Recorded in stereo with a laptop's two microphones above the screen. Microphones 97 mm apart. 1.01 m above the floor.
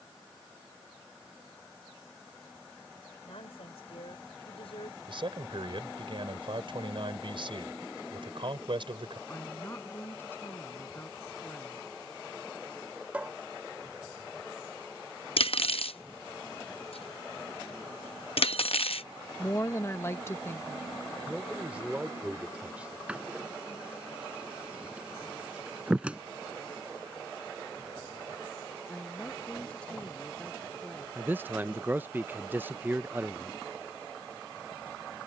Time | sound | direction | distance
3.2 | a woman speaking | 85° left | ?
5.1 | a man speaking | 60° right (ahead or behind) | ?
9.3 | a woman speaking | 20° left (ahead or behind) | ?
13.1 | a cupboard door | 15° right (ahead or behind) | ?
15.4 | cutlery clinking | 75° left (ahead or behind) | ?
19.4 | a woman speaking | 25° left (ahead or behind) | ?
21.2 | a man speaking | 15° right (ahead or behind) | ?
23.1 | a door slam | 10° right (ahead or behind) | ?
28.9 | a woman speaking | 10° left (ahead or behind) | ?
31.1 | a man speaking | 20° right (ahead or behind) | ?